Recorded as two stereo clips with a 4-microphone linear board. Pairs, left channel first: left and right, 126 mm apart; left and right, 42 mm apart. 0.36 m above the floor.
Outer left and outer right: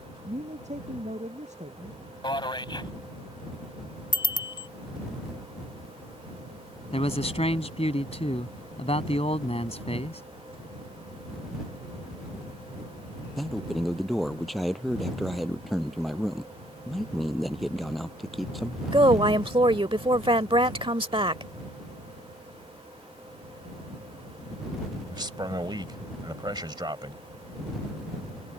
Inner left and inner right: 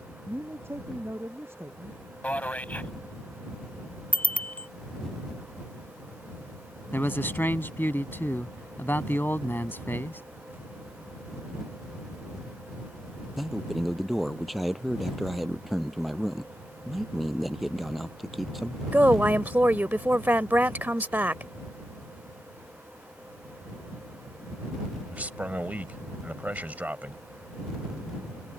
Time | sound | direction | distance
0.3 | a man speaking | 70° right (ahead or behind) | ?
2.2 | a man speaking | 40° left (ahead or behind) | ?
4.1 | a bicycle bell | 40° left (ahead or behind) | ?
6.9 | a man speaking | 55° left (ahead or behind) | ?
13.4 | a man speaking | centre (ahead or behind) | ?
18.9 | a woman speaking | 45° right (ahead or behind) | ?
25.1 | a man speaking | 40° right (ahead or behind) | ?